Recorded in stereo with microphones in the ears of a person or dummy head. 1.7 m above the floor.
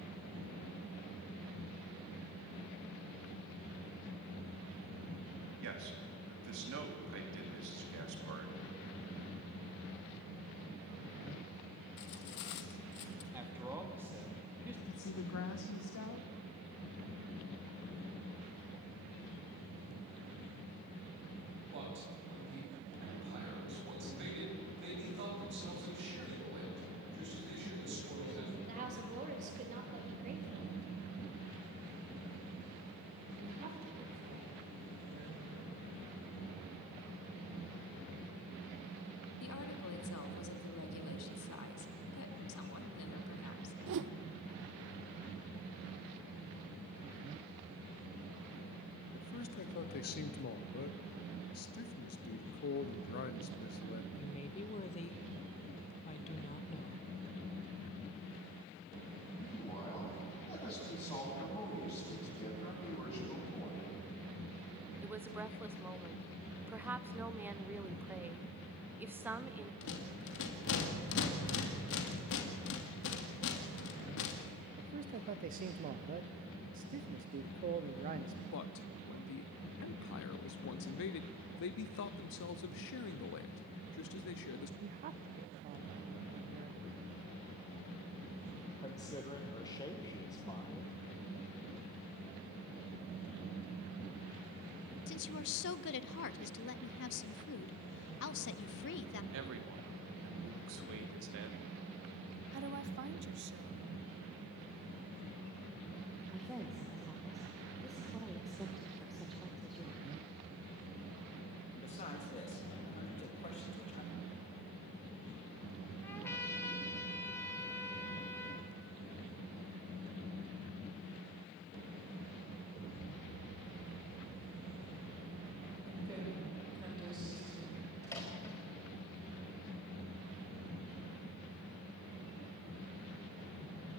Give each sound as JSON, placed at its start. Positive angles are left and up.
{"t": 5.6, "sound": "a man speaking", "side_deg": -65, "distance_m": 2.5}
{"t": 12.0, "sound": "cutlery clinking", "side_deg": 55, "distance_m": 1.5}
{"t": 13.3, "sound": "a man speaking", "side_deg": -15, "distance_m": 2.5}
{"t": 14.9, "sound": "a woman speaking", "side_deg": 70, "distance_m": 1.3}
{"t": 21.7, "sound": "a man speaking", "side_deg": -55, "distance_m": 10.0}
{"t": 28.7, "sound": "a woman speaking", "side_deg": -45, "distance_m": 3.5}
{"t": 33.4, "sound": "a woman speaking", "side_deg": -40, "distance_m": 5.0}
{"t": 39.4, "sound": "a woman speaking", "side_deg": 75, "distance_m": 3.0}
{"t": 43.9, "sound": "a whoosh", "side_deg": -65, "distance_m": 0.6}
{"t": 49.1, "sound": "a man speaking", "side_deg": 50, "distance_m": 0.9}
{"t": 54.1, "sound": "a woman speaking", "side_deg": 30, "distance_m": 0.9}
{"t": 59.4, "sound": "a man speaking", "side_deg": 25, "distance_m": 9.5}
{"t": 65.0, "sound": "a woman speaking", "side_deg": -5, "distance_m": 1.0}
{"t": 69.8, "sound": "a rattle", "side_deg": 60, "distance_m": 2.5}
{"t": 74.8, "sound": "a man speaking", "side_deg": -35, "distance_m": 0.7}
{"t": 78.5, "sound": "a man speaking", "side_deg": 65, "distance_m": 0.5}
{"t": 84.8, "sound": "a woman speaking", "side_deg": -35, "distance_m": 0.5}
{"t": 88.8, "sound": "a man speaking", "side_deg": 15, "distance_m": 1.3}
{"t": 95.1, "sound": "a woman speaking", "side_deg": 55, "distance_m": 0.8}
{"t": 99.3, "sound": "a man speaking", "side_deg": -65, "distance_m": 1.9}
{"t": 102.5, "sound": "a woman speaking", "side_deg": -50, "distance_m": 0.7}
{"t": 106.3, "sound": "a woman speaking", "side_deg": -5, "distance_m": 1.6}
{"t": 111.7, "sound": "a man speaking", "side_deg": 40, "distance_m": 2.5}
{"t": 116.0, "sound": "a trumpet", "side_deg": 10, "distance_m": 1.8}
{"t": 123.0, "sound": "an explosion", "side_deg": 55, "distance_m": 1.3}
{"t": 125.9, "sound": "a woman speaking", "side_deg": -15, "distance_m": 4.0}
{"t": 128.0, "sound": "a microwave", "side_deg": 20, "distance_m": 4.5}